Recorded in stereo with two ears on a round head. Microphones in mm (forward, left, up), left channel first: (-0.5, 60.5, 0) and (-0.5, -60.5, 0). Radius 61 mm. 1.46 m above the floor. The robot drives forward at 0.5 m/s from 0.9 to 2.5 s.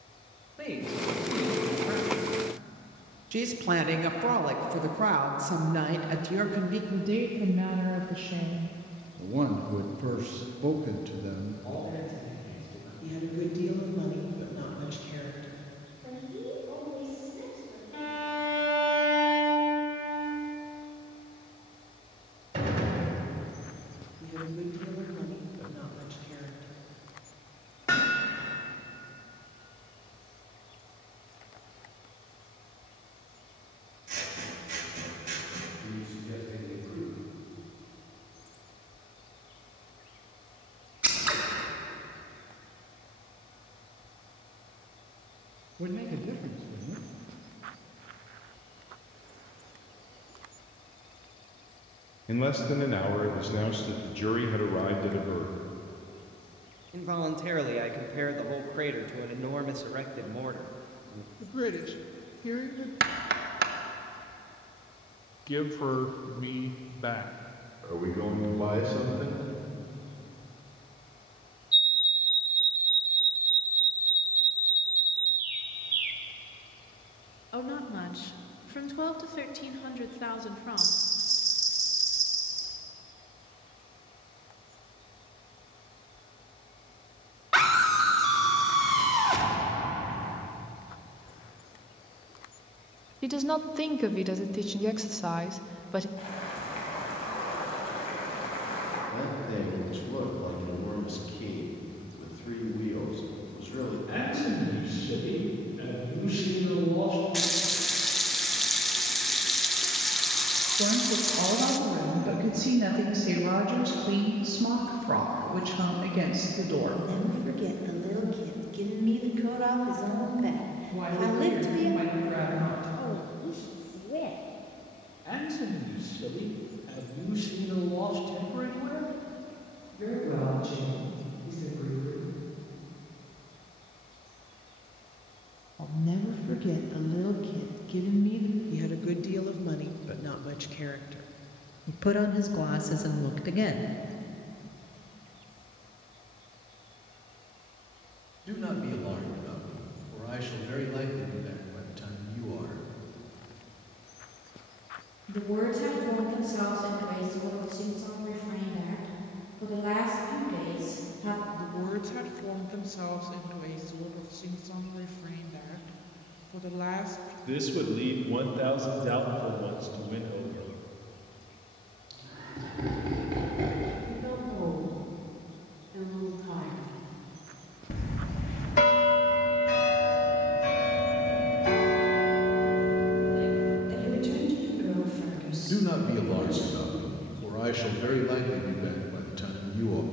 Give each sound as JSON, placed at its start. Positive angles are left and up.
{"t": 0.6, "sound": "a man speaking", "side_deg": -5, "distance_m": 2.0}
{"t": 3.3, "sound": "a woman speaking", "side_deg": -60, "distance_m": 0.7}
{"t": 6.9, "sound": "a woman speaking", "side_deg": -40, "distance_m": 0.7}
{"t": 9.2, "sound": "a man speaking", "side_deg": -55, "distance_m": 0.7}
{"t": 11.6, "sound": "a man speaking", "side_deg": 35, "distance_m": 1.9}
{"t": 13.0, "sound": "a woman speaking", "side_deg": 50, "distance_m": 2.5}
{"t": 16.0, "sound": "a woman speaking", "side_deg": -25, "distance_m": 4.5}
{"t": 17.9, "sound": "a violin", "side_deg": 45, "distance_m": 4.5}
{"t": 22.5, "sound": "a gunshot", "side_deg": -45, "distance_m": 2.0}
{"t": 24.2, "sound": "a woman speaking", "side_deg": 5, "distance_m": 2.5}
{"t": 27.9, "sound": "hammering", "side_deg": 20, "distance_m": 2.0}
{"t": 34.1, "sound": "scissors", "side_deg": -60, "distance_m": 1.4}
{"t": 35.8, "sound": "a man speaking", "side_deg": 15, "distance_m": 3.0}
{"t": 41.0, "sound": "scissors", "side_deg": -10, "distance_m": 1.8}
{"t": 45.8, "sound": "a man speaking", "side_deg": -65, "distance_m": 0.7}
{"t": 52.3, "sound": "a man speaking", "side_deg": 45, "distance_m": 0.7}
{"t": 56.9, "sound": "a man speaking", "side_deg": -55, "distance_m": 0.7}
{"t": 61.4, "sound": "a woman speaking", "side_deg": 35, "distance_m": 0.6}
{"t": 63.0, "sound": "knocking", "side_deg": -80, "distance_m": 0.8}
{"t": 65.5, "sound": "a man speaking", "side_deg": 30, "distance_m": 0.7}
{"t": 67.8, "sound": "a man speaking", "side_deg": -15, "distance_m": 1.8}
{"t": 71.7, "sound": "a fire alarm", "side_deg": -5, "distance_m": 1.5}
{"t": 75.4, "sound": "a bird", "side_deg": -65, "distance_m": 0.7}
{"t": 77.5, "sound": "a woman speaking", "side_deg": 75, "distance_m": 0.8}
{"t": 80.8, "sound": "a bell", "side_deg": -25, "distance_m": 1.1}
{"t": 87.5, "sound": "a scream", "side_deg": 0, "distance_m": 2.5}
{"t": 93.2, "sound": "a woman speaking", "side_deg": -5, "distance_m": 0.5}
{"t": 96.2, "sound": "boiling", "side_deg": 45, "distance_m": 3.0}
{"t": 99.1, "sound": "a man speaking", "side_deg": 50, "distance_m": 2.0}
{"t": 104.1, "sound": "a man speaking", "side_deg": 80, "distance_m": 5.5}
{"t": 107.3, "sound": "a running tap", "side_deg": 0, "distance_m": 0.5}
{"t": 110.8, "sound": "a woman speaking", "side_deg": -65, "distance_m": 1.0}
{"t": 116.8, "sound": "a woman speaking", "side_deg": -55, "distance_m": 1.7}
{"t": 120.9, "sound": "a woman speaking", "side_deg": -35, "distance_m": 1.5}
{"t": 123.0, "sound": "a woman speaking", "side_deg": 60, "distance_m": 0.8}
{"t": 125.2, "sound": "a man speaking", "side_deg": 25, "distance_m": 1.9}
{"t": 129.9, "sound": "a woman speaking", "side_deg": 85, "distance_m": 4.0}
{"t": 135.8, "sound": "a woman speaking", "side_deg": 40, "distance_m": 0.8}
{"t": 138.7, "sound": "a woman speaking", "side_deg": 70, "distance_m": 0.7}
{"t": 141.9, "sound": "a woman speaking", "side_deg": 70, "distance_m": 0.6}
{"t": 148.4, "sound": "a man speaking", "side_deg": 5, "distance_m": 2.5}
{"t": 155.3, "sound": "a woman speaking", "side_deg": 60, "distance_m": 1.9}
{"t": 161.5, "sound": "a woman speaking", "side_deg": 70, "distance_m": 1.1}
{"t": 167.5, "sound": "a man speaking", "side_deg": -60, "distance_m": 1.3}
{"t": 172.1, "sound": "laughter", "side_deg": -30, "distance_m": 2.5}
{"t": 174.1, "sound": "a woman speaking", "side_deg": -55, "distance_m": 2.0}
{"t": 177.9, "sound": "a bell", "side_deg": 55, "distance_m": 1.3}
{"t": 183.9, "sound": "a woman speaking", "side_deg": 0, "distance_m": 5.0}
{"t": 185.7, "sound": "a man speaking", "side_deg": 30, "distance_m": 1.5}